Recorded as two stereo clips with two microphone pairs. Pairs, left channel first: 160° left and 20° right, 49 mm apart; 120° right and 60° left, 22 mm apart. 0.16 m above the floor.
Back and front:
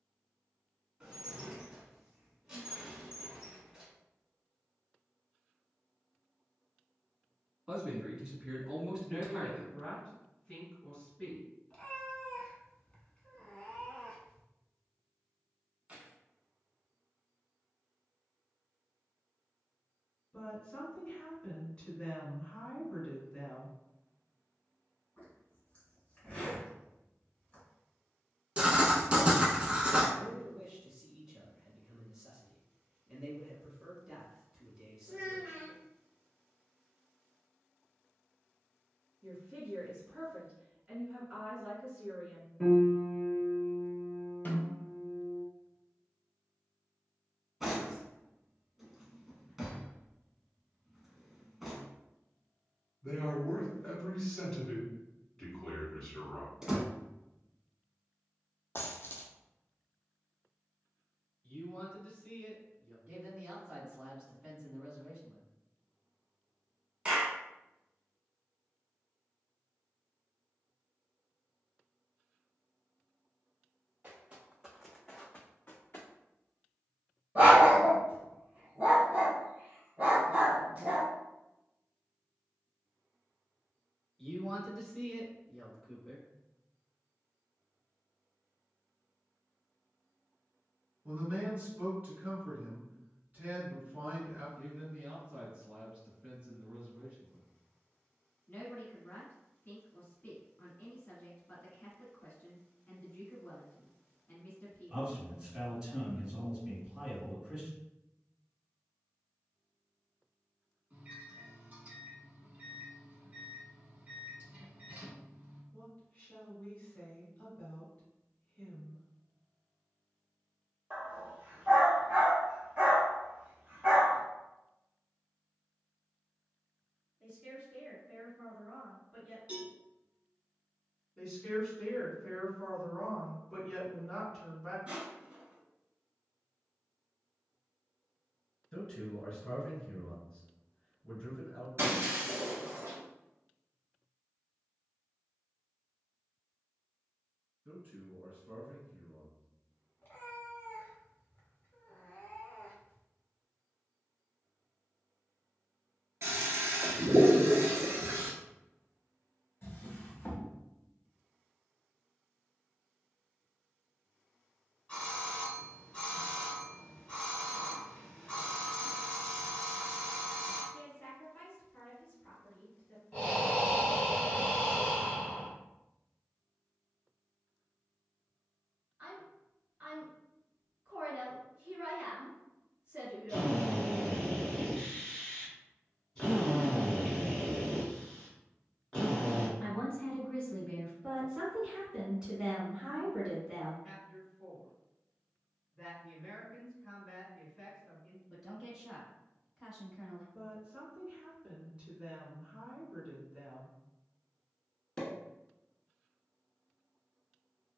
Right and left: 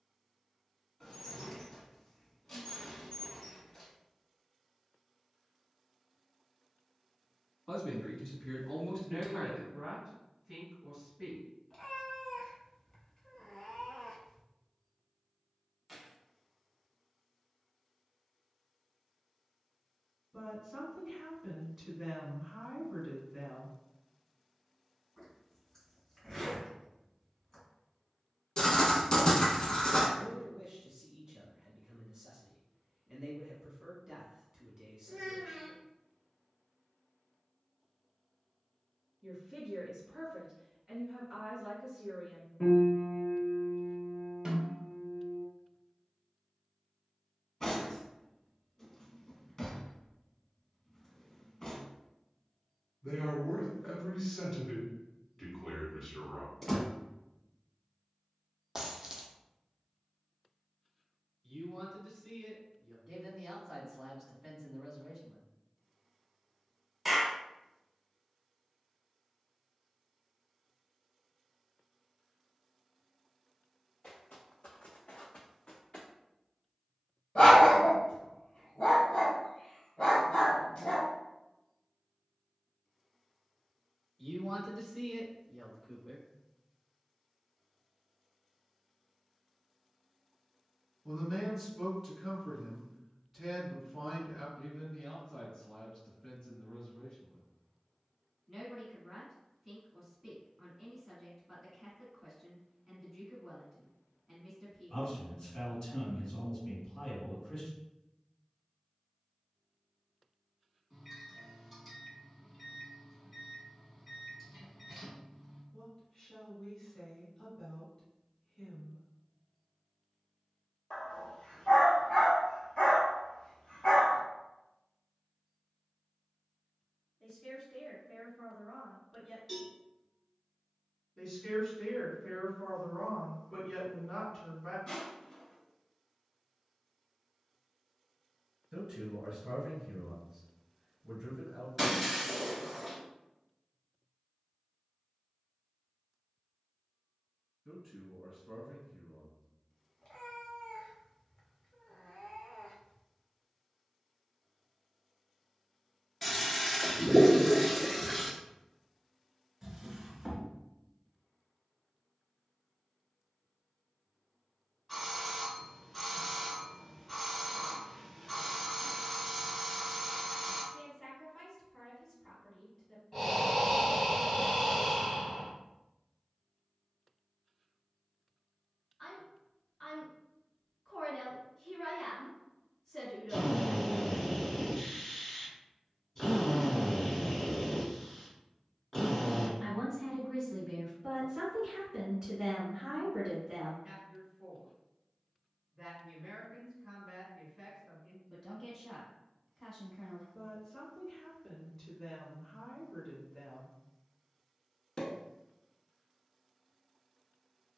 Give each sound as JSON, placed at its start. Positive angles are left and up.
{"t": 1.0, "sound": "dishes clattering", "azimuth_deg": -85, "distance_m": 1.1}
{"t": 7.7, "sound": "a man speaking", "azimuth_deg": -85, "distance_m": 1.2}
{"t": 9.1, "sound": "a woman speaking", "azimuth_deg": 120, "distance_m": 1.8}
{"t": 11.7, "sound": "a cat meowing", "azimuth_deg": -165, "distance_m": 0.8}
{"t": 15.9, "sound": "keys jangling", "azimuth_deg": -30, "distance_m": 0.7}
{"t": 20.3, "sound": "a woman speaking", "azimuth_deg": 130, "distance_m": 1.6}
{"t": 25.2, "sound": "a zipper", "azimuth_deg": -170, "distance_m": 1.9}
{"t": 28.6, "sound": "writing", "azimuth_deg": -85, "distance_m": 0.6}
{"t": 30.1, "sound": "a man speaking", "azimuth_deg": 50, "distance_m": 1.1}
{"t": 35.1, "sound": "a child speaking", "azimuth_deg": 15, "distance_m": 0.8}
{"t": 39.2, "sound": "a woman speaking", "azimuth_deg": 10, "distance_m": 1.4}
{"t": 42.6, "sound": "a piano", "azimuth_deg": -125, "distance_m": 1.1}
{"t": 44.5, "sound": "a snare drum", "azimuth_deg": 115, "distance_m": 0.8}
{"t": 47.6, "sound": "cutlery clinking", "azimuth_deg": -110, "distance_m": 0.7}
{"t": 53.0, "sound": "a man speaking", "azimuth_deg": -155, "distance_m": 1.5}
{"t": 56.6, "sound": "a door slam", "azimuth_deg": -85, "distance_m": 0.9}
{"t": 58.8, "sound": "a dropped coin", "azimuth_deg": 130, "distance_m": 0.6}
{"t": 61.4, "sound": "a man speaking", "azimuth_deg": 170, "distance_m": 1.1}
{"t": 63.1, "sound": "a man speaking", "azimuth_deg": 25, "distance_m": 1.6}
{"t": 67.0, "sound": "a clap", "azimuth_deg": -15, "distance_m": 0.8}
{"t": 74.0, "sound": "footsteps", "azimuth_deg": -80, "distance_m": 0.8}
{"t": 77.3, "sound": "a dog barking", "azimuth_deg": -80, "distance_m": 1.4}
{"t": 84.2, "sound": "a man speaking", "azimuth_deg": -145, "distance_m": 1.0}
{"t": 91.0, "sound": "a man speaking", "azimuth_deg": -25, "distance_m": 1.7}
{"t": 94.6, "sound": "a man speaking", "azimuth_deg": -80, "distance_m": 2.0}
{"t": 98.5, "sound": "a woman speaking", "azimuth_deg": 155, "distance_m": 1.3}
{"t": 104.9, "sound": "a man speaking", "azimuth_deg": -95, "distance_m": 1.7}
{"t": 110.9, "sound": "a microwave", "azimuth_deg": -30, "distance_m": 0.9}
{"t": 115.7, "sound": "a woman speaking", "azimuth_deg": -170, "distance_m": 1.4}
{"t": 120.9, "sound": "a dog barking", "azimuth_deg": -85, "distance_m": 0.9}
{"t": 127.2, "sound": "a woman speaking", "azimuth_deg": -60, "distance_m": 1.9}
{"t": 129.5, "sound": "a cowbell", "azimuth_deg": -40, "distance_m": 1.3}
{"t": 131.2, "sound": "a woman speaking", "azimuth_deg": -130, "distance_m": 1.5}
{"t": 134.9, "sound": "crushing", "azimuth_deg": -80, "distance_m": 2.0}
{"t": 138.7, "sound": "a man speaking", "azimuth_deg": 110, "distance_m": 1.4}
{"t": 141.8, "sound": "breaking glass", "azimuth_deg": -25, "distance_m": 1.3}
{"t": 147.7, "sound": "a man speaking", "azimuth_deg": -20, "distance_m": 1.9}
{"t": 150.0, "sound": "a cat meowing", "azimuth_deg": -155, "distance_m": 1.1}
{"t": 156.2, "sound": "a toilet flushing", "azimuth_deg": -40, "distance_m": 0.6}
{"t": 159.6, "sound": "a drawer", "azimuth_deg": 135, "distance_m": 0.8}
{"t": 164.9, "sound": "a doorbell", "azimuth_deg": 175, "distance_m": 1.9}
{"t": 170.7, "sound": "a woman speaking", "azimuth_deg": -165, "distance_m": 1.6}
{"t": 173.1, "sound": "breathing", "azimuth_deg": -165, "distance_m": 1.8}
{"t": 179.0, "sound": "a woman speaking", "azimuth_deg": -75, "distance_m": 1.9}
{"t": 183.3, "sound": "a drill", "azimuth_deg": -160, "distance_m": 1.5}
{"t": 189.6, "sound": "a woman speaking", "azimuth_deg": 170, "distance_m": 1.2}
{"t": 191.0, "sound": "a woman speaking", "azimuth_deg": 45, "distance_m": 1.1}
{"t": 193.8, "sound": "a man speaking", "azimuth_deg": 70, "distance_m": 1.1}
{"t": 198.3, "sound": "a woman speaking", "azimuth_deg": -110, "distance_m": 1.1}
{"t": 200.3, "sound": "a woman speaking", "azimuth_deg": -70, "distance_m": 1.5}
{"t": 205.0, "sound": "a pop", "azimuth_deg": -140, "distance_m": 0.8}